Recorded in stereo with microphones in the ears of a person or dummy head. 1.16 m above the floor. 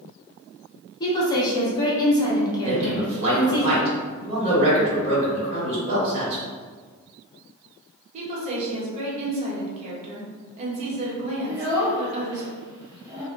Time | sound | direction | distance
1.0 | a woman speaking | 20° left (ahead or behind) | 0.9 m
2.6 | a man speaking | 35° right (ahead or behind) | 1.0 m
8.1 | a woman speaking | 35° right (ahead or behind) | 1.0 m
11.5 | a child speaking | 20° right (ahead or behind) | 0.8 m